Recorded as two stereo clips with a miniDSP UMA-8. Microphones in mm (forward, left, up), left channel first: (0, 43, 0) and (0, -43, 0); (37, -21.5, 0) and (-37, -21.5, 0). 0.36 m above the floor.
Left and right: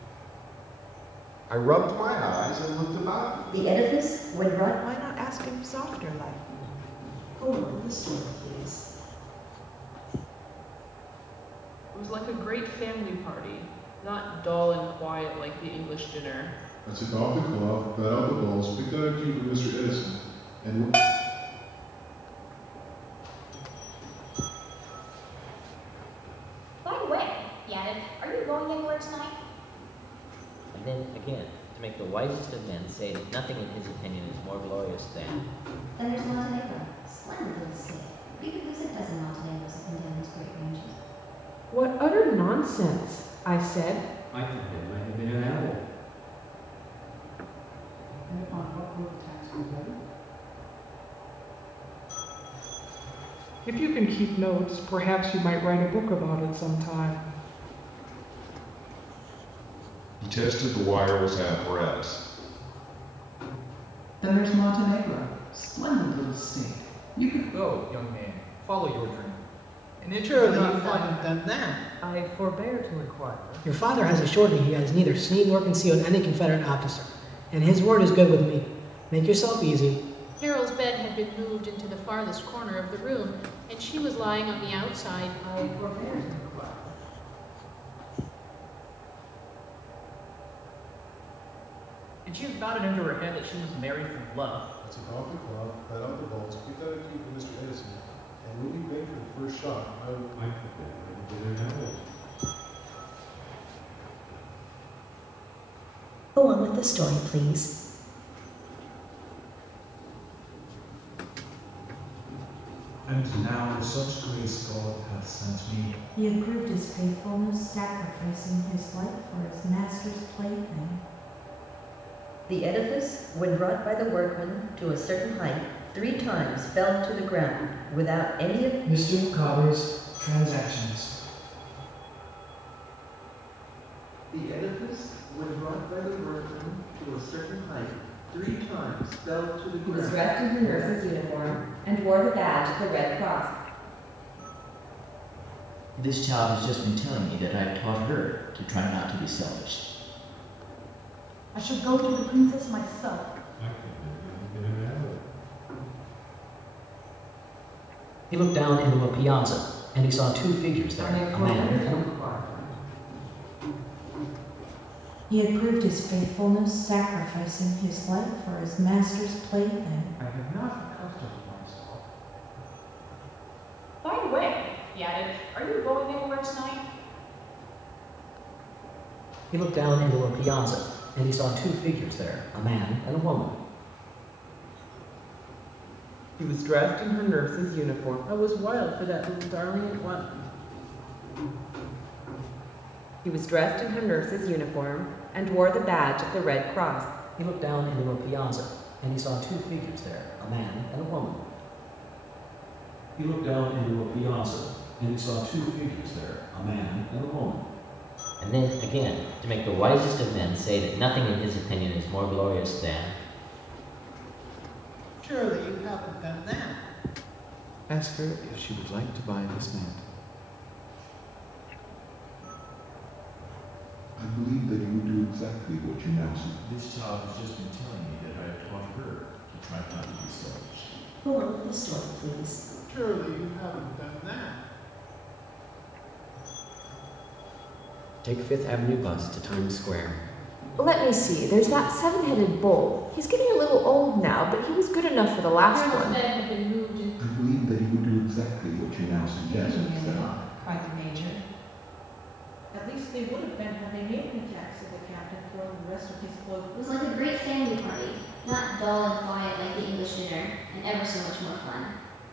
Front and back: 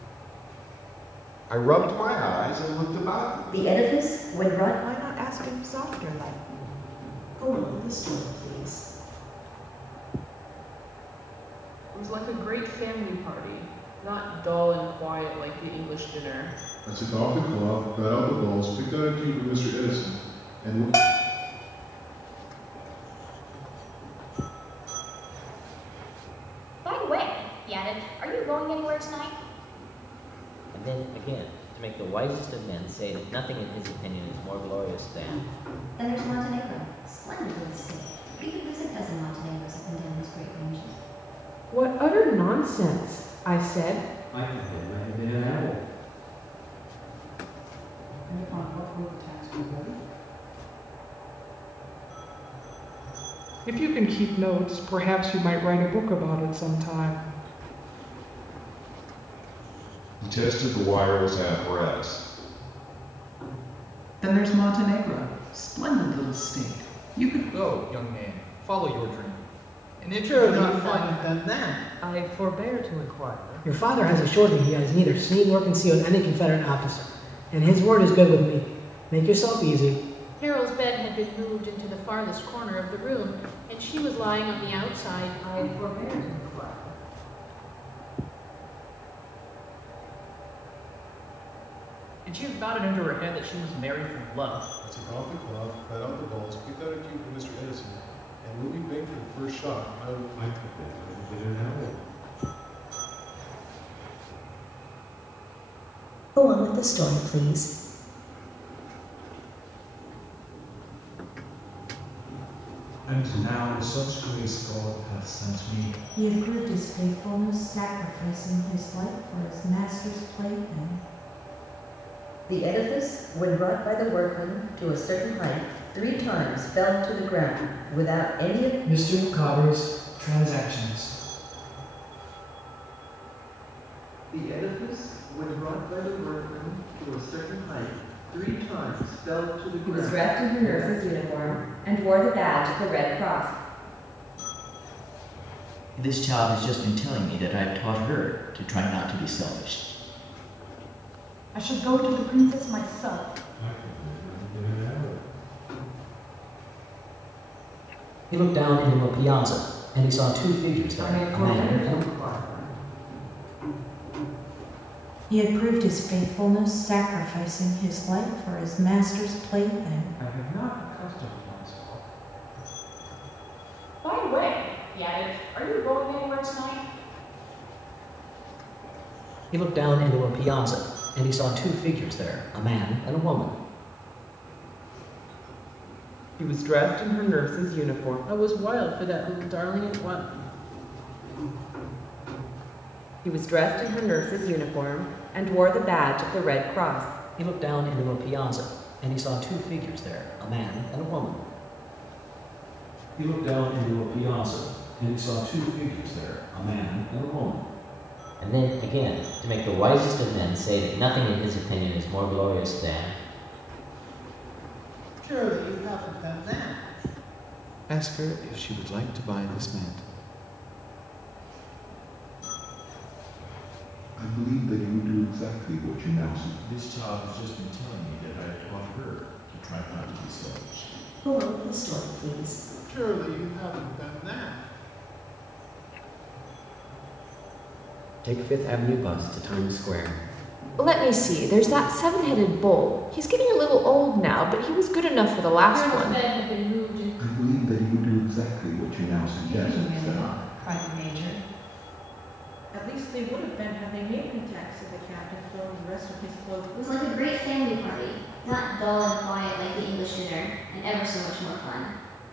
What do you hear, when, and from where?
1.5 s a man speaking: 45° right, 0.9 m; by 3.4 s 55° right, 3 m
3.5 s a woman speaking: 55° right, 2 m
4.8 s a woman speaking: 170° right, 0.9 m
7.4 s a woman speaking: 125° right, 4 m
11.9 s a woman speaking: 160° left, 1.2 m
16.9 s a man speaking: 115° right, 4.5 m
20.9 s a bell: 25° left, 0.6 m
26.9 s a woman speaking: 95° right, 1.7 m
30.7 s a man speaking: 35° left, 0.9 m
36.0 s a woman speaking: 100° right, 3 m
41.7 s a woman speaking: 35° left, 0.9 m
44.3 s a man speaking: 5° left, 3.5 m
48.3 s a man speaking: 140° right, 3 m
53.7 s a woman speaking: 125° left, 1.0 m
60.2 s a man speaking: 5° right, 2.5 m
64.2 s a woman speaking: 80° left, 2.5 m
67.5 s a man speaking: 70° right, 1.2 m
70.2 s a man speaking: 5° right, 1.2 m
72.0 s a man speaking: 120° right, 0.9 m
73.7 s a man speaking: 5° right, 0.9 m
80.4 s a woman speaking: straight ahead, 1.0 m
85.4 s a man speaking: 65° right, 3 m
92.3 s a man speaking: 130° right, 1.2 m
94.8 s a man speaking: 85° left, 1.5 m
100.3 s a man speaking: 70° right, 3.5 m
106.4 s a woman speaking: 15° right, 1.3 m
113.1 s a woman speaking: 35° right, 3 m
116.2 s a woman speaking: 25° left, 3.5 m
122.5 s a woman speaking: 10° right, 1.3 m
128.9 s a man speaking: 70° right, 4 m
134.3 s a woman speaking: 115° right, 4.5 m
139.9 s a woman speaking: 95° right, 5 m
146.0 s a man speaking: 80° right, 2 m
151.6 s a woman speaking: 105° right, 2 m
153.6 s a man speaking: 5° left, 4.5 m
158.3 s a man speaking: 160° right, 1.5 m
161.0 s a man speaking: 125° right, 4.5 m
165.3 s a woman speaking: 90° right, 2.5 m
170.2 s a man speaking: 25° right, 2 m
174.0 s a woman speaking: 5° left, 2.5 m
179.5 s a man speaking: 95° right, 1.3 m
186.4 s a woman speaking: 50° right, 1.1 m
188.3 s a woman speaking: 110° right, 1.2 m
193.2 s a woman speaking: 35° left, 0.9 m
197.4 s a man speaking: 90° right, 1.3 m
203.2 s a man speaking: 125° right, 3.5 m
208.4 s a man speaking: 170° left, 1.1 m
215.2 s a man speaking: straight behind, 1.8 m
217.9 s a man speaking: 70° left, 0.8 m
224.2 s a man speaking: 95° right, 4 m
226.6 s a man speaking: 40° right, 2.5 m
231.2 s a woman speaking: 115° right, 4 m
232.9 s a man speaking: 60° left, 1.4 m
238.2 s a man speaking: 160° left, 1.0 m
240.8 s a woman speaking: 75° left, 0.9 m
245.7 s a woman speaking: 120° right, 4.5 m
247.2 s a man speaking: 110° right, 3.5 m
249.5 s a woman speaking: 115° right, 2.5 m
252.7 s a woman speaking: 95° right, 5 m
256.7 s a woman speaking: 60° right, 2.5 m